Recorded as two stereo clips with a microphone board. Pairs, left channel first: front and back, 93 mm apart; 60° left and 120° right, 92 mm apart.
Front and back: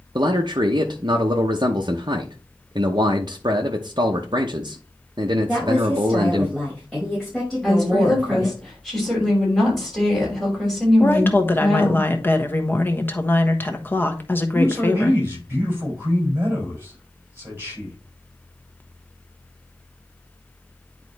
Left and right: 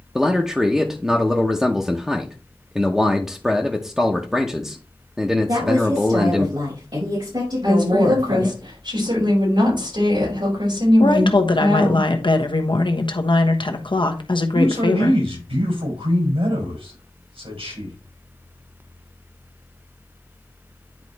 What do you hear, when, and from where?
0.1 s a man speaking: 155° left, 0.8 m
5.5 s a woman speaking: 90° right, 4.5 m
7.6 s a woman speaking: 90° right, 5.5 m
11.0 s a woman speaking: 65° left, 1.1 m
14.5 s a man speaking: 115° right, 5.5 m